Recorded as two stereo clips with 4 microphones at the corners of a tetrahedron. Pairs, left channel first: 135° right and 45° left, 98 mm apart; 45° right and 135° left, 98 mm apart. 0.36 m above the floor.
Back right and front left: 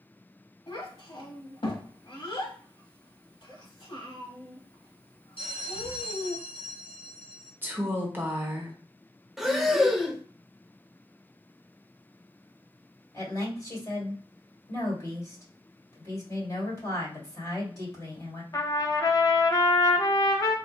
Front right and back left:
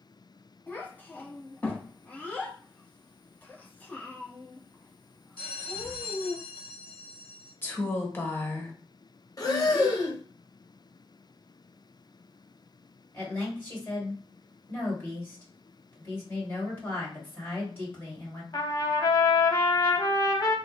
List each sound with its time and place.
0.7 s a child speaking: 115° right, 1.1 m
5.4 s a bell: 115° right, 2.0 m
7.6 s a woman speaking: 5° right, 0.9 m
9.4 s breathing: 45° right, 0.5 m
13.1 s a woman speaking: 105° right, 1.9 m
18.5 s a trumpet: 85° right, 0.5 m